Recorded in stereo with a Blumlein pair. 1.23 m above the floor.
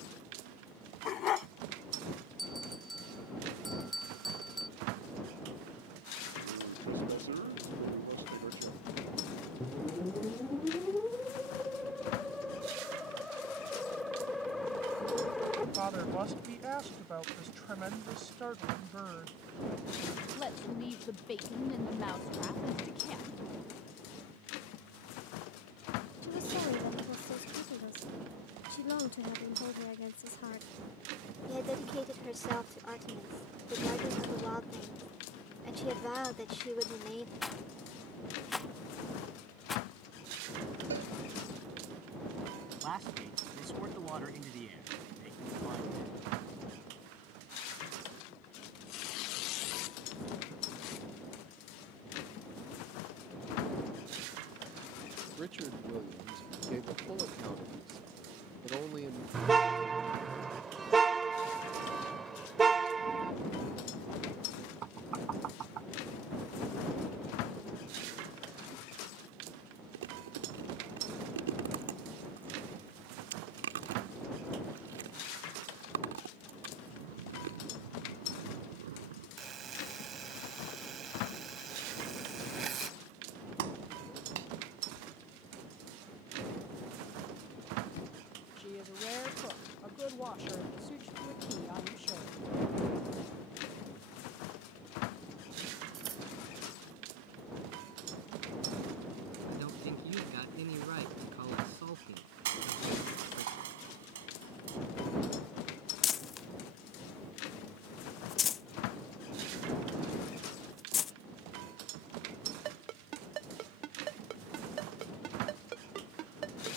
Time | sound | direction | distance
1.1 | a dog barking | 30° left | ?
2.4 | a bell | 5° right | ?
6.3 | a man speaking | 70° right | ?
9.6 | a whoosh | 5° left | ?
15.8 | a woman speaking | 20° right | ?
20.4 | a woman speaking | 20° left | ?
26.2 | a woman speaking | 65° left | ?
31.5 | a woman speaking | 5° left | ?
37.4 | a rattle | 10° left | ?
40.9 | a cowbell | 70° right | ?
42.8 | a man speaking | 25° right | ?
48.6 | tearing paper | 40° left | ?
55.4 | a man speaking | 20° right | ?
59.3 | a car horn | 15° right | ?
64.8 | knocking | 30° right | ?
69.9 | chewing | 60° right | ?
76.9 | snoring | 60° right | ?
79.4 | a buzzer | 30° right | ?
83.6 | a clap | 55° right | ?
85.0 | a thud | 60° left | ?
88.6 | a woman speaking | 10° left | ?
95.9 | scissors | 35° right | ?
99.5 | a man speaking | 60° right | ?
102.5 | crushing | 55° right | ?
106.0 | crumpling | 25° left | ?
112.7 | a ringtone | 35° right | ?